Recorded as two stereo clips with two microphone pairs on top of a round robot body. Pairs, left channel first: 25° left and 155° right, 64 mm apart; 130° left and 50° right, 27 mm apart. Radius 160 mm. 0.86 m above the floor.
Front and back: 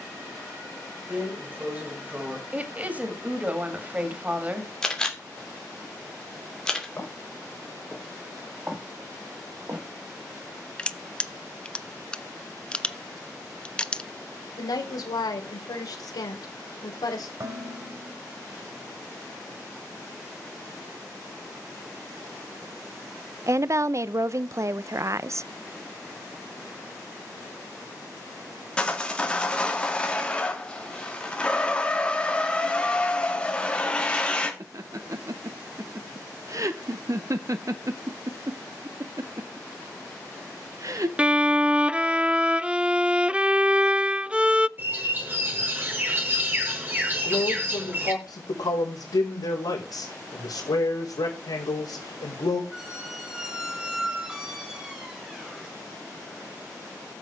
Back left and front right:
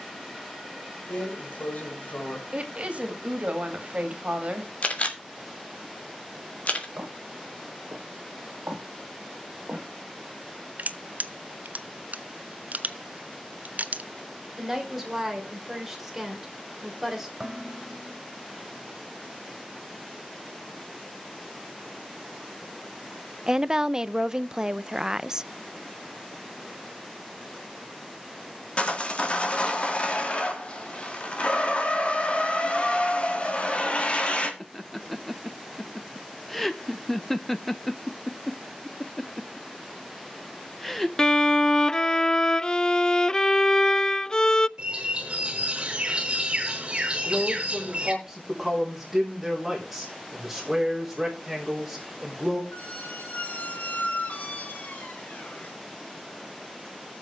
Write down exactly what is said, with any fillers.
It isn't Udo, I'm afraid, Father. The night was wide and furnished scant, with but a... Annabelle made roving play with her eyes. Globes on the tops of the columns dimmed their lights, and the squares, rectangles, and globes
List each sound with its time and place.
1.1 s a drawer: 140° left, 2.5 m
2.5 s a woman speaking: 90° right, 2 m
4.8 s a camera shutter: 100° left, 3 m
7.0 s footsteps: 40° right, 1.9 m; by 9.9 s 110° right, 1.9 m
10.8 s crushing: 45° right, 0.9 m
14.6 s a woman speaking: 35° left, 3 m
17.4 s dishes clattering: 120° right, 4 m
23.5 s a woman speaking: 120° right, 0.5 m
28.8 s sawing: 95° left, 3 m
34.6 s laughter: 160° right, 1.0 m
41.2 s a violin: 130° left, 0.5 m
44.8 s a bird: 100° right, 0.9 m
47.1 s a man speaking: 35° left, 3.5 m
52.7 s a squeak: 125° left, 3 m